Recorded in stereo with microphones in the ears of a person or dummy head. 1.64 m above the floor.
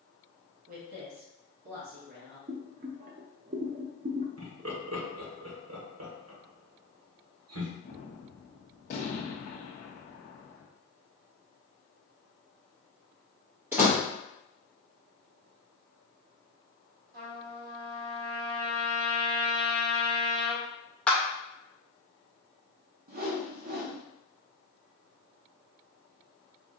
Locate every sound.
0.7 s a woman speaking: 40° right (ahead or behind), 0.7 m; by 2.4 s 65° right (ahead or behind), 2 m
2.5 s boiling: 45° right (ahead or behind), 0.6 m
4.4 s laughter: 85° right, 1.5 m
7.8 s a gunshot: 45° left (ahead or behind), 0.5 m
13.7 s a door slam: 10° right (ahead or behind), 0.6 m
17.1 s a trumpet: 55° right (ahead or behind), 1.2 m
21.1 s a clap: 5° left (ahead or behind), 0.5 m
23.1 s a whoosh: 40° right (ahead or behind), 0.7 m